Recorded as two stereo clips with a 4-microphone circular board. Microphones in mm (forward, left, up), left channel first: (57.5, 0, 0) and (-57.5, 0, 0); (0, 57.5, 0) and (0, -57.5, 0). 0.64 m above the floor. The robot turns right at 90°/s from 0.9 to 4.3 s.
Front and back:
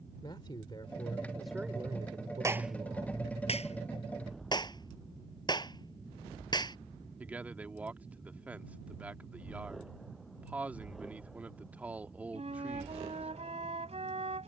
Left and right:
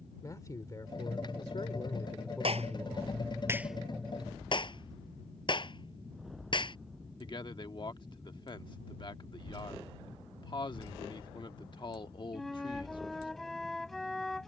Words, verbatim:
Matthew, therefore, was very learned in the books of the law. Together they walked to the fence at the back of the yard, pausing beneath one of the tall old trees.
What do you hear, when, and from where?
0.2 s a man speaking: 40° left; by 3.2 s 115° right
2.4 s a clap: 120° right; by 6.8 s 50° left
7.2 s a man speaking: 110° left
12.3 s a flute: 175° left